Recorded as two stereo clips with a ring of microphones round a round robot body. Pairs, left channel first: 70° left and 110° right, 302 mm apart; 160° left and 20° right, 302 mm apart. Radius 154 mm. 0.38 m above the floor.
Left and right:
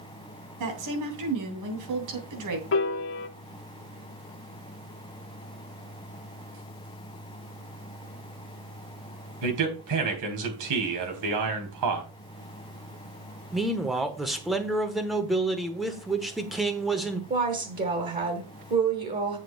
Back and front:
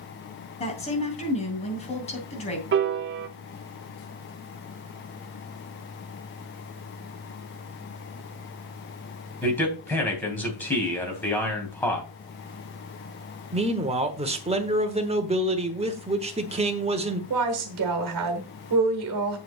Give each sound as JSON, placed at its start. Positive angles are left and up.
{"t": 0.6, "sound": "a woman speaking", "azimuth_deg": -135, "distance_m": 3.0}
{"t": 2.7, "sound": "a piano", "azimuth_deg": 25, "distance_m": 1.0}
{"t": 9.4, "sound": "a man speaking", "azimuth_deg": -120, "distance_m": 3.0}
{"t": 13.5, "sound": "a man speaking", "azimuth_deg": -25, "distance_m": 1.2}
{"t": 17.3, "sound": "a woman speaking", "azimuth_deg": -50, "distance_m": 1.8}